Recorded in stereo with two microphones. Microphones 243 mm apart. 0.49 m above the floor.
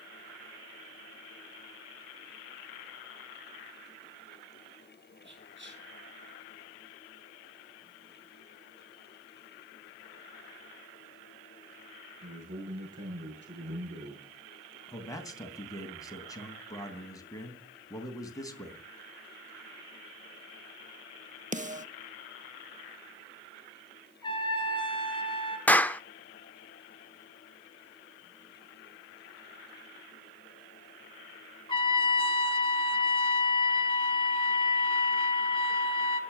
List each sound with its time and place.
5.2 s whispering: 50° right (ahead or behind), 6.5 m
12.2 s a man speaking: 75° right (ahead or behind), 8 m
14.9 s a man speaking: 15° left (ahead or behind), 3 m
21.5 s a snare drum: 30° right (ahead or behind), 0.7 m
24.2 s a trumpet: 20° left (ahead or behind), 3.5 m
25.7 s a clap: 5° left (ahead or behind), 0.6 m
31.7 s a trumpet: 20° left (ahead or behind), 1.5 m